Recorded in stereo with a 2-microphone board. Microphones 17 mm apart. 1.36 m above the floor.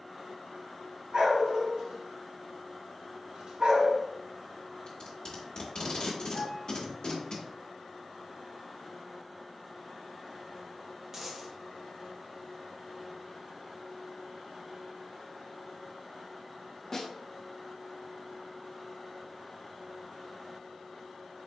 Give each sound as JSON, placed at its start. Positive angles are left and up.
{"t": 1.1, "sound": "a dog barking", "side_deg": -70, "distance_m": 2.0}
{"t": 4.9, "sound": "tape being pulled", "side_deg": 40, "distance_m": 1.4}
{"t": 6.3, "sound": "a piano", "side_deg": 75, "distance_m": 0.9}
{"t": 11.1, "sound": "a dropped coin", "side_deg": -20, "distance_m": 0.9}
{"t": 16.9, "sound": "a snare drum", "side_deg": 20, "distance_m": 0.8}